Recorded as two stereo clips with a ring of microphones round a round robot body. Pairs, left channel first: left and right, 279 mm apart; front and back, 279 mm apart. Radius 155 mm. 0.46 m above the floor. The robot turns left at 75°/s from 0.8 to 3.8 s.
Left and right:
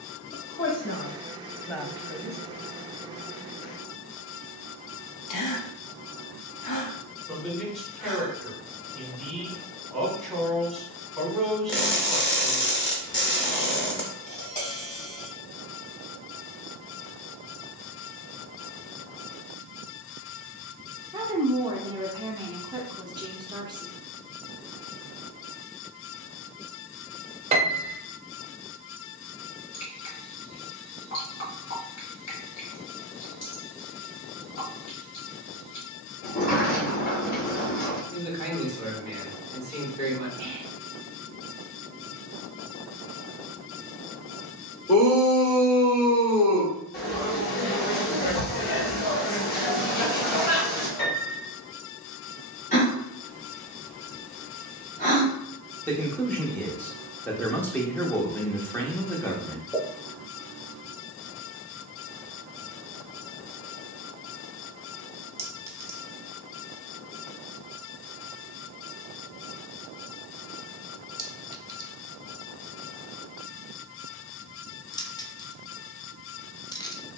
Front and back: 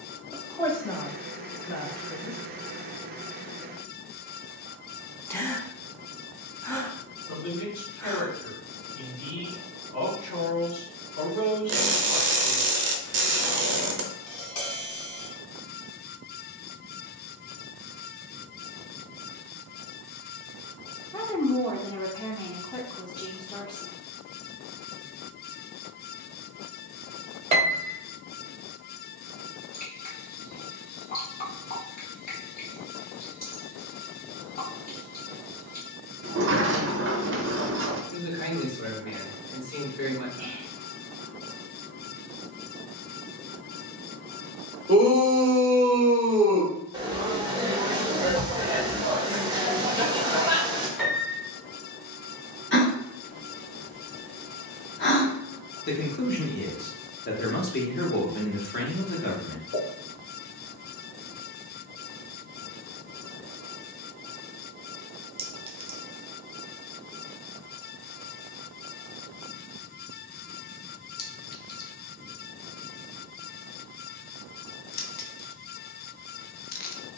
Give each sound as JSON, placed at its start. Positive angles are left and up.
{"t": 0.3, "sound": "a woman speaking", "azimuth_deg": 80, "distance_m": 0.9}
{"t": 5.3, "sound": "a gasp", "azimuth_deg": 80, "distance_m": 0.7}
{"t": 7.3, "sound": "a man speaking", "azimuth_deg": 0, "distance_m": 1.6}
{"t": 11.7, "sound": "crushing", "azimuth_deg": 145, "distance_m": 0.6}
{"t": 14.3, "sound": "tapping", "azimuth_deg": 25, "distance_m": 1.8}
{"t": 21.1, "sound": "a woman speaking", "azimuth_deg": -45, "distance_m": 0.7}
{"t": 27.5, "sound": "a piano", "azimuth_deg": -135, "distance_m": 0.7}
{"t": 29.7, "sound": "dripping", "azimuth_deg": 60, "distance_m": 1.8}
{"t": 36.2, "sound": "a sliding door", "azimuth_deg": 145, "distance_m": 0.7}
{"t": 38.1, "sound": "a man speaking", "azimuth_deg": 35, "distance_m": 1.6}
{"t": 40.4, "sound": "whispering", "azimuth_deg": -155, "distance_m": 0.8}
{"t": 44.9, "sound": "a shout", "azimuth_deg": 120, "distance_m": 1.1}
{"t": 46.9, "sound": "frying", "azimuth_deg": 115, "distance_m": 1.0}
{"t": 51.0, "sound": "a piano", "azimuth_deg": 95, "distance_m": 1.7}
{"t": 52.7, "sound": "a gasp", "azimuth_deg": 35, "distance_m": 1.5}
{"t": 55.9, "sound": "a man speaking", "azimuth_deg": 10, "distance_m": 0.9}
{"t": 59.7, "sound": "a pop", "azimuth_deg": 5, "distance_m": 1.1}
{"t": 65.4, "sound": "a clink", "azimuth_deg": -155, "distance_m": 0.7}
{"t": 71.2, "sound": "a clink", "azimuth_deg": -40, "distance_m": 0.7}
{"t": 74.9, "sound": "keys jangling", "azimuth_deg": 25, "distance_m": 0.5}